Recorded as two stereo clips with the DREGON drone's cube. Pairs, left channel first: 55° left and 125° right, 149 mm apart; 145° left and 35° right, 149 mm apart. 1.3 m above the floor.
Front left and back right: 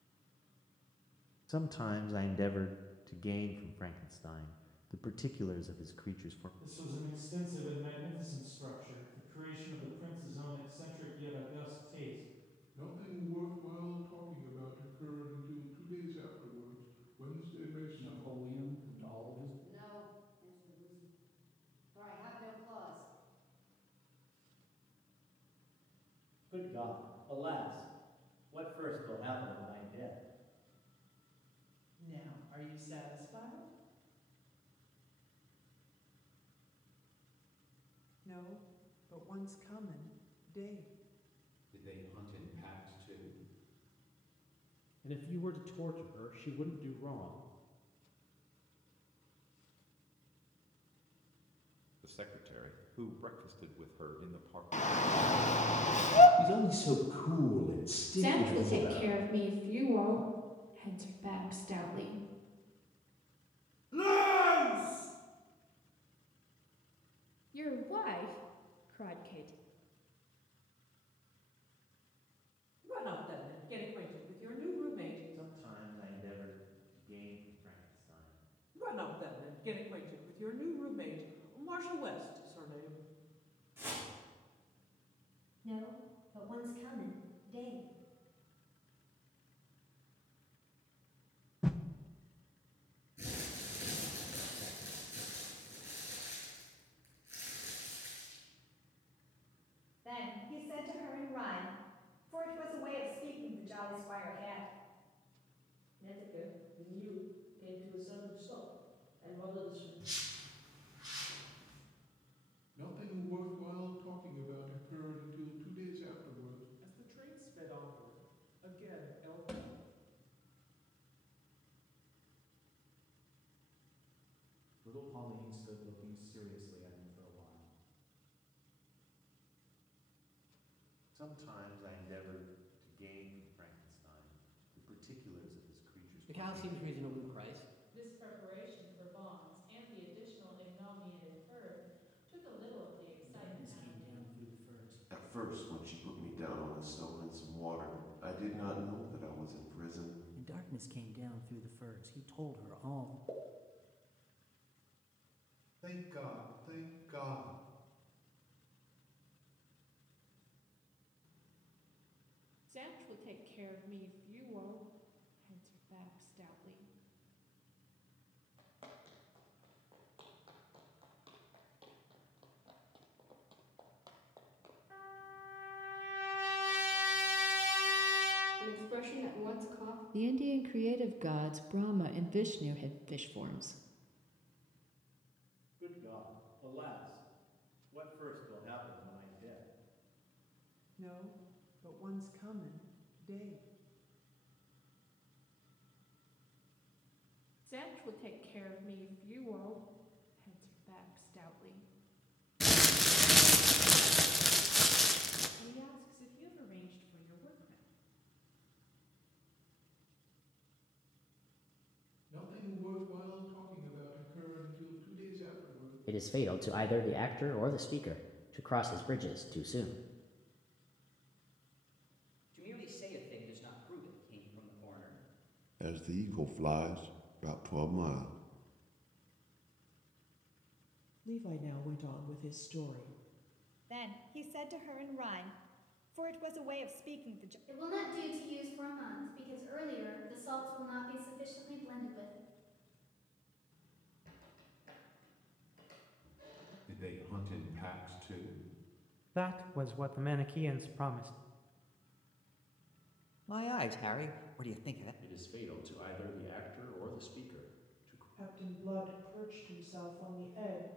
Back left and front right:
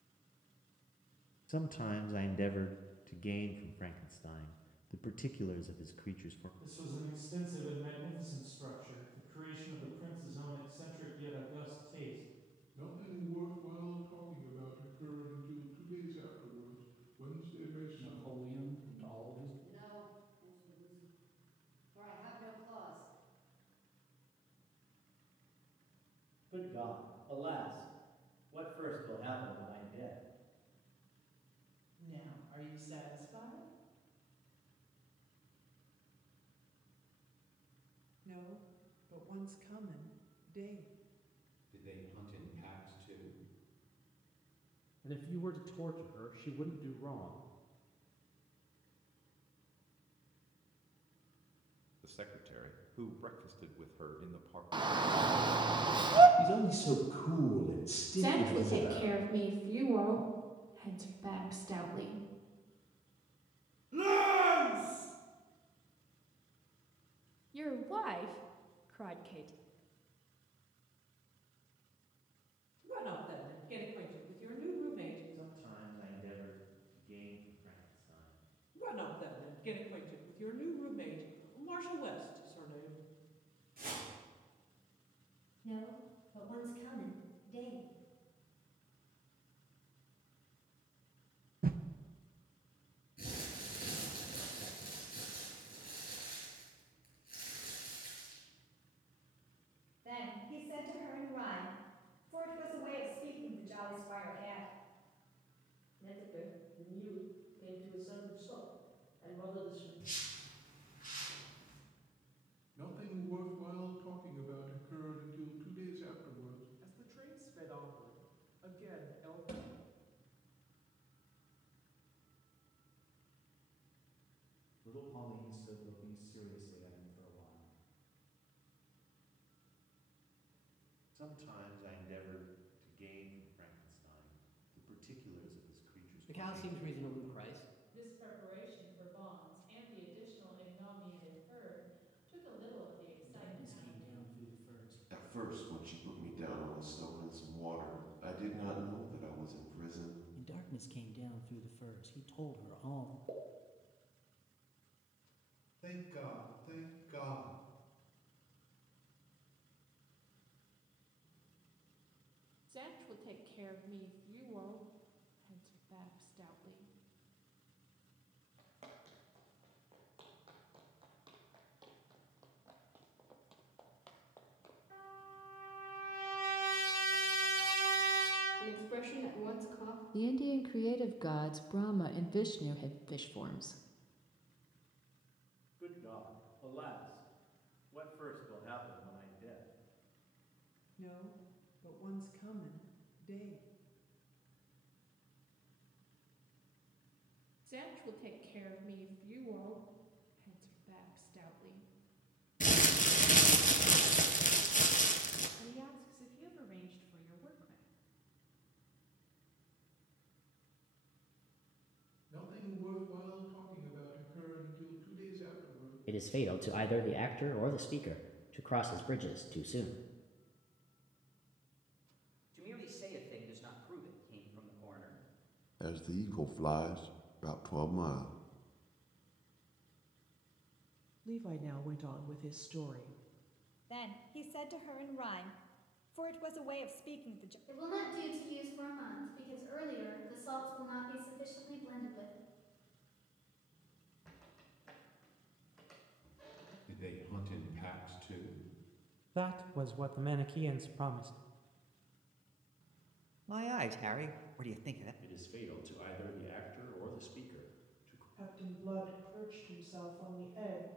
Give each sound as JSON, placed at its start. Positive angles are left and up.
{"t": 1.5, "sound": "a man speaking", "azimuth_deg": 120, "distance_m": 0.5}
{"t": 6.6, "sound": "a man speaking", "azimuth_deg": -90, "distance_m": 4.0}
{"t": 12.8, "sound": "a man speaking", "azimuth_deg": -70, "distance_m": 3.0}
{"t": 18.0, "sound": "a man speaking", "azimuth_deg": -120, "distance_m": 7.0}
{"t": 19.6, "sound": "a woman speaking", "azimuth_deg": -65, "distance_m": 3.0}
{"t": 26.5, "sound": "a man speaking", "azimuth_deg": -75, "distance_m": 5.5}
{"t": 32.0, "sound": "a woman speaking", "azimuth_deg": -80, "distance_m": 5.0}
{"t": 38.2, "sound": "a woman speaking", "azimuth_deg": -15, "distance_m": 1.5}
{"t": 41.7, "sound": "a man speaking", "azimuth_deg": -65, "distance_m": 4.5}
{"t": 45.0, "sound": "a man speaking", "azimuth_deg": 85, "distance_m": 0.9}
{"t": 52.0, "sound": "a man speaking", "azimuth_deg": -80, "distance_m": 1.0}
{"t": 54.7, "sound": "a shout", "azimuth_deg": 25, "distance_m": 1.2}
{"t": 56.4, "sound": "a man speaking", "azimuth_deg": 100, "distance_m": 1.9}
{"t": 58.2, "sound": "a woman speaking", "azimuth_deg": -100, "distance_m": 3.0}
{"t": 63.9, "sound": "a shout", "azimuth_deg": 0, "distance_m": 3.0}
{"t": 67.5, "sound": "a woman speaking", "azimuth_deg": 55, "distance_m": 1.1}
{"t": 72.8, "sound": "a woman speaking", "azimuth_deg": -60, "distance_m": 4.0}
{"t": 75.3, "sound": "a man speaking", "azimuth_deg": -60, "distance_m": 2.5}
{"t": 78.8, "sound": "a woman speaking", "azimuth_deg": 170, "distance_m": 2.5}
{"t": 83.8, "sound": "a whoosh", "azimuth_deg": -50, "distance_m": 3.5}
{"t": 85.6, "sound": "a woman speaking", "azimuth_deg": -175, "distance_m": 7.0}
{"t": 91.6, "sound": "a whoosh", "azimuth_deg": -35, "distance_m": 0.6}
{"t": 93.2, "sound": "crumpling", "azimuth_deg": 165, "distance_m": 6.0}
{"t": 100.0, "sound": "a woman speaking", "azimuth_deg": -40, "distance_m": 4.0}
{"t": 106.0, "sound": "a woman speaking", "azimuth_deg": -145, "distance_m": 5.5}
{"t": 110.0, "sound": "a whoosh", "azimuth_deg": 175, "distance_m": 5.0}
{"t": 112.8, "sound": "a man speaking", "azimuth_deg": -110, "distance_m": 3.0}
{"t": 116.8, "sound": "a woman speaking", "azimuth_deg": -105, "distance_m": 3.0}
{"t": 119.5, "sound": "a thud", "azimuth_deg": 145, "distance_m": 2.5}
{"t": 124.8, "sound": "a man speaking", "azimuth_deg": 180, "distance_m": 2.5}
{"t": 131.2, "sound": "a man speaking", "azimuth_deg": -60, "distance_m": 2.5}
{"t": 136.3, "sound": "a man speaking", "azimuth_deg": -170, "distance_m": 1.5}
{"t": 137.9, "sound": "a woman speaking", "azimuth_deg": -75, "distance_m": 5.5}
{"t": 143.2, "sound": "a man speaking", "azimuth_deg": -155, "distance_m": 4.0}
{"t": 145.1, "sound": "a man speaking", "azimuth_deg": -50, "distance_m": 2.5}
{"t": 150.4, "sound": "a man speaking", "azimuth_deg": 165, "distance_m": 0.8}
{"t": 153.3, "sound": "a pop", "azimuth_deg": -55, "distance_m": 1.5}
{"t": 155.8, "sound": "a man speaking", "azimuth_deg": 175, "distance_m": 3.5}
{"t": 162.7, "sound": "a woman speaking", "azimuth_deg": -95, "distance_m": 1.5}
{"t": 168.6, "sound": "footsteps", "azimuth_deg": -75, "distance_m": 3.5}
{"t": 174.9, "sound": "a trumpet", "azimuth_deg": -50, "distance_m": 4.0}
{"t": 178.6, "sound": "a woman speaking", "azimuth_deg": -170, "distance_m": 3.0}
{"t": 180.1, "sound": "a woman speaking", "azimuth_deg": -155, "distance_m": 0.6}
{"t": 185.8, "sound": "a man speaking", "azimuth_deg": -135, "distance_m": 3.0}
{"t": 191.0, "sound": "a woman speaking", "azimuth_deg": 170, "distance_m": 1.1}
{"t": 197.7, "sound": "a woman speaking", "azimuth_deg": -25, "distance_m": 1.8}
{"t": 202.6, "sound": "crumpling", "azimuth_deg": 145, "distance_m": 0.9}
{"t": 205.6, "sound": "a woman speaking", "azimuth_deg": 50, "distance_m": 1.5}
{"t": 212.3, "sound": "a man speaking", "azimuth_deg": -100, "distance_m": 5.5}
{"t": 216.1, "sound": "a man speaking", "azimuth_deg": 115, "distance_m": 0.6}
{"t": 222.5, "sound": "a man speaking", "azimuth_deg": 35, "distance_m": 2.5}
{"t": 225.8, "sound": "a man speaking", "azimuth_deg": -155, "distance_m": 0.6}
{"t": 231.2, "sound": "a woman speaking", "azimuth_deg": 45, "distance_m": 0.7}
{"t": 233.9, "sound": "a woman speaking", "azimuth_deg": -165, "distance_m": 0.7}
{"t": 237.7, "sound": "a woman speaking", "azimuth_deg": -155, "distance_m": 6.5}
{"t": 244.2, "sound": "a squeak", "azimuth_deg": -130, "distance_m": 3.5}
{"t": 246.9, "sound": "a man speaking", "azimuth_deg": 165, "distance_m": 2.5}
{"t": 249.3, "sound": "a man speaking", "azimuth_deg": -50, "distance_m": 0.6}
{"t": 253.5, "sound": "a man speaking", "azimuth_deg": 5, "distance_m": 0.7}
{"t": 255.2, "sound": "a man speaking", "azimuth_deg": 110, "distance_m": 2.0}
{"t": 258.4, "sound": "a woman speaking", "azimuth_deg": -90, "distance_m": 3.0}